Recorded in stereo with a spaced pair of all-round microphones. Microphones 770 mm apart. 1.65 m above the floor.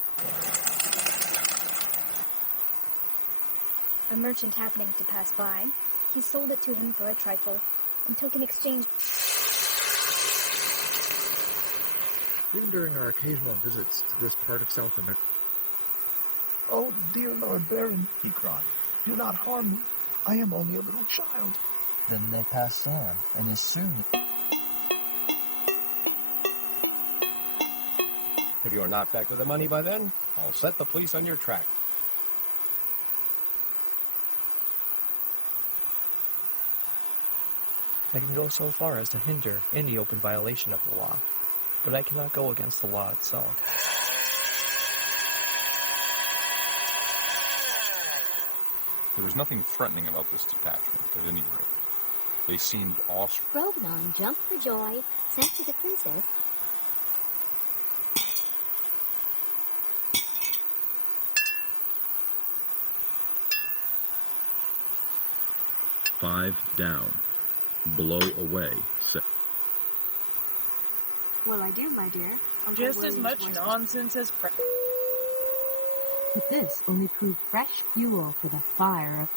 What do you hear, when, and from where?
0.2 s a bird: 40° right (ahead or behind)
4.1 s a woman speaking: 50° right (ahead or behind)
9.0 s frying: 60° left (ahead or behind)
12.5 s a man speaking: 70° left (ahead or behind)
16.7 s a man speaking: 45° right (ahead or behind)
22.1 s a man speaking: 35° right (ahead or behind)
24.1 s a ringtone: 45° right (ahead or behind)
28.6 s a man speaking: 45° right (ahead or behind)
38.1 s a man speaking: 50° right (ahead or behind)
43.6 s a blender: 60° right (ahead or behind)
49.2 s a man speaking: 50° right (ahead or behind)
53.5 s a woman speaking: 75° left (ahead or behind)
55.4 s breaking glass: 10° right (ahead or behind)
61.4 s a clink: 35° right (ahead or behind)
66.2 s a man speaking: centre (ahead or behind)
68.2 s a snare drum: 20° left (ahead or behind)
71.5 s a woman speaking: 85° right
72.8 s a woman speaking: 45° right (ahead or behind)
74.6 s an alarm: 60° right (ahead or behind)
76.3 s a woman speaking: 25° left (ahead or behind)